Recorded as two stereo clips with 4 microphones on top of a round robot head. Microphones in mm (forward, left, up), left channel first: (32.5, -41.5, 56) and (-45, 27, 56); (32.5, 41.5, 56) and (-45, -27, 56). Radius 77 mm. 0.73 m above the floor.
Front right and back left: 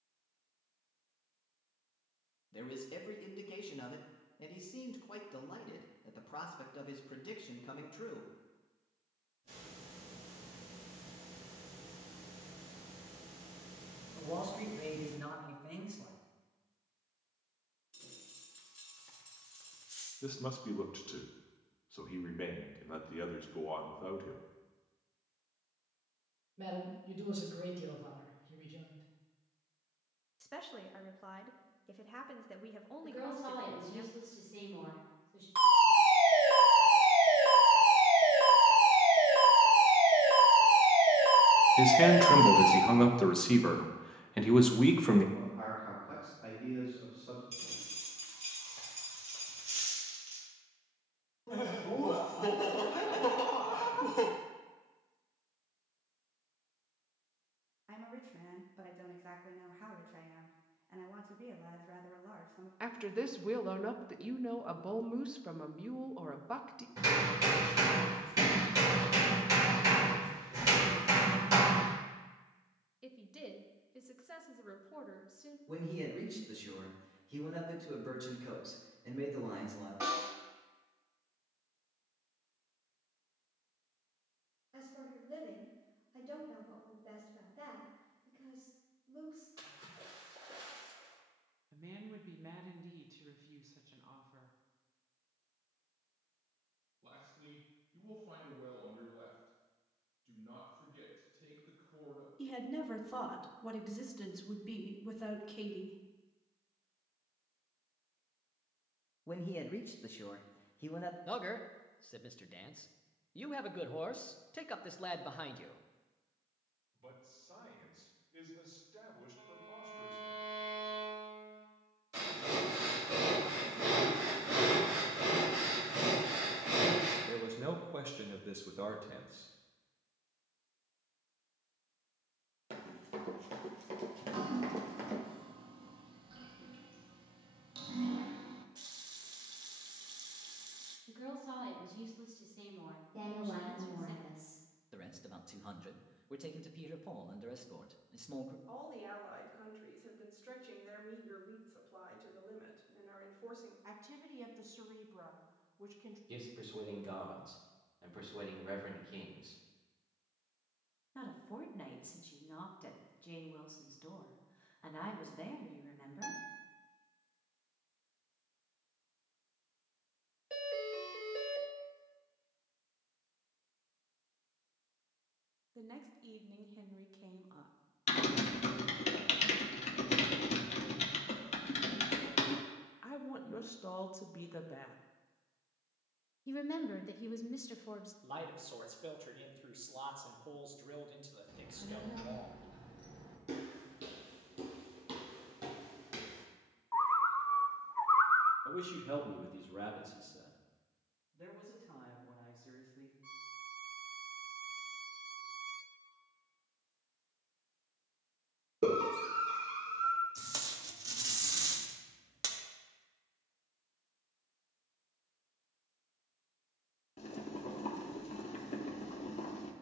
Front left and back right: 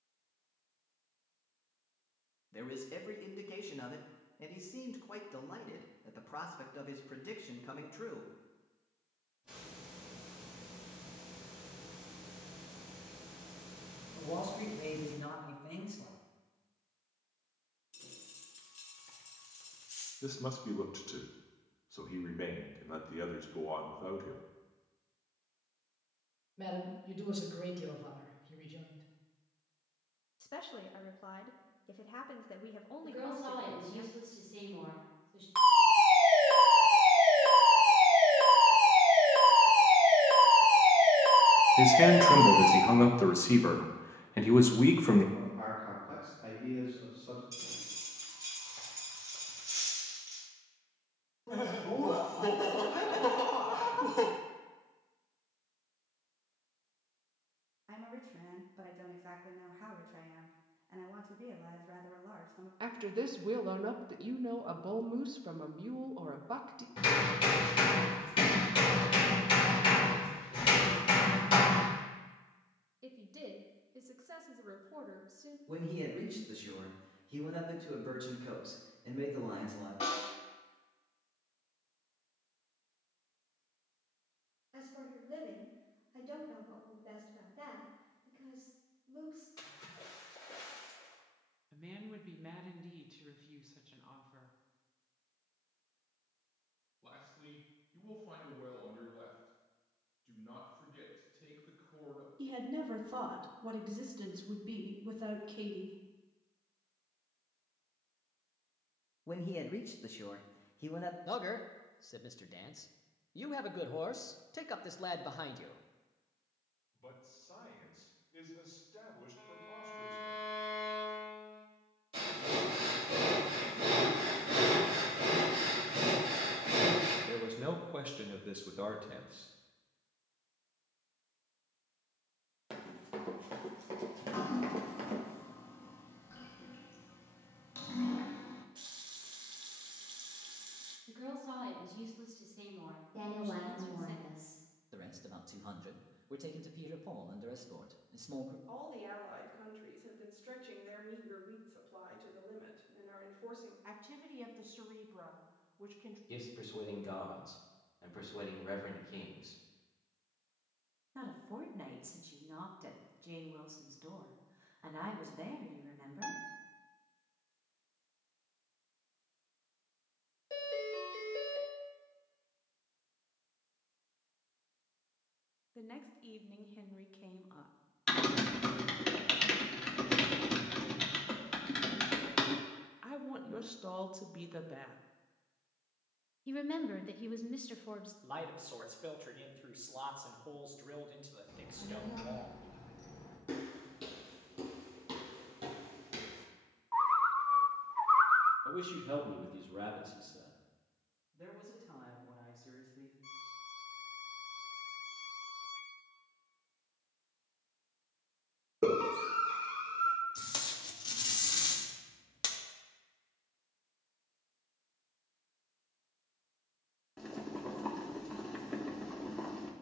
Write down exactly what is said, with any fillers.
There was every indication of it, and he seemed quite delighted at the prospect of his prediction coming true. A Wall Street wave is not a fan slap. This must be looked to. So he remained and let the others go on without him. Madam, you do us a great deal of honor, he rejoined. Especially, I replied, if it happens that we have only... The girl saw it was useless to say more, so she... His hand trembled as he hung up the receiver, and he was weak from the... Of our complex ideas of substance. I'm a rich man, but I don't exactly know how rich I am, and I want to realize rather a large sum of... After this, we'll learn up that you know a bull moose from a mule or a buck de... If he did, his success as a reporter soon... When he had reached the shore, he went up into a birchen copse and made the lines lie... As for your living, I don't know what will be best about that, because Luke's... A man would be mad indeed to refuse such an offer. Lastly, you will find a well on your left. Do not forget to take the cord... He had never thought what existence would be without Katie. When he had reached the shore, he went up... Dogger, said Mister Dance, you have a good horse. Take up this lad behind you. But science is established preposterousness. There was no question of this with our tenths. The girl saw it was useless to say more. Daniel wanted no more of this. The rest, about two hundred, were taken to Peter Paul under escort. A small group... All the Allied countries have been stretching their meager wheat supply to the limit and are enforcing... Activity of the cerebrum, which can... Gifts persuading gods and persuading reverend kings. Not a fortnight since you knocked at Jane Wilson's door, and I was there, you remember? The next evening, Henry came up. I want your stall to be the bath. He remembered that he was Mister Forbes' light of sorts filtered in through slots and holes drilled into the thick stone wall. I wish you'd help me with these rabbits, he said. There was a time when I seriously...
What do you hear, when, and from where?
2.5 s a man speaking: 20° right, 0.8 m
9.4 s a hiss: 145° left, 3 m
14.2 s a man speaking: 60° left, 2.0 m
17.9 s a dropped coin: 40° left, 1.2 m
20.2 s a man speaking: 20° left, 1.1 m
26.6 s a man speaking: 135° left, 3 m
30.4 s a woman speaking: 45° left, 0.6 m
33.0 s a woman speaking: 160° right, 2.5 m
35.5 s a fire alarm: 135° left, 3 m
41.8 s a man speaking: 35° left, 1.0 m
45.3 s a man speaking: 170° left, 3.5 m
47.5 s a dropped coin: 160° left, 2 m
51.5 s laughter: straight ahead, 1.3 m
57.9 s a woman speaking: 170° right, 0.9 m
62.8 s a woman speaking: 145° right, 0.7 m
67.0 s hammering: 80° left, 1.7 m
73.0 s a woman speaking: 145° right, 0.9 m
75.7 s a man speaking: 170° right, 3 m
80.0 s a snare drum: 70° left, 2.5 m
84.7 s a woman speaking: straight behind, 2 m
89.6 s a splash: 90° left, 2.5 m
91.7 s a woman speaking: 150° left, 0.7 m
97.0 s a man speaking: 130° left, 2.5 m
102.4 s a woman speaking: 135° right, 1.2 m
109.3 s a man speaking: 5° left, 0.5 m
111.3 s a man speaking: 25° left, 0.5 m
116.9 s a man speaking: 95° left, 2.5 m
119.4 s a violin: 135° left, 1.4 m
122.1 s breathing: 165° right, 3.5 m
127.3 s a man speaking: 165° left, 0.7 m
132.7 s running footsteps: 140° left, 1.6 m; by 135.2 s 145° right, 1.0 m
134.2 s dripping: 110° left, 0.6 m
138.8 s a running tap: 175° right, 0.7 m
141.1 s a woman speaking: 170° left, 1.6 m
143.1 s a woman speaking: 165° left, 2.5 m
144.9 s a man speaking: 145° right, 0.9 m
148.7 s a woman speaking: 160° right, 2.5 m
153.8 s a woman speaking: 165° left, 1.1 m
156.3 s a man speaking: 95° left, 1.7 m
161.2 s a woman speaking: 100° right, 1.1 m
166.2 s a guitar: 155° left, 1.4 m
170.5 s a doorbell: 60° left, 1.4 m
175.8 s a woman speaking: 110° left, 0.8 m
178.1 s typing on a keyboard: 40° right, 0.6 m
183.0 s a woman speaking: 65° right, 0.7 m
186.5 s a woman speaking: 20° right, 0.6 m
188.2 s a man speaking: 150° left, 1.0 m
191.5 s a child speaking: 95° left, 1.6 m
193.5 s footsteps: 115° left, 1.7 m; by 196.4 s 150° right, 2 m
196.9 s a bird: 30° right, 0.5 m
198.7 s a man speaking: 170° right, 1.6 m
201.3 s a woman speaking: 165° left, 3.5 m
203.2 s a violin: 60° left, 0.7 m
208.8 s a scream: 160° left, 1.9 m
210.3 s tape being pulled: 85° left, 0.7 m
217.2 s boiling: 45° right, 0.8 m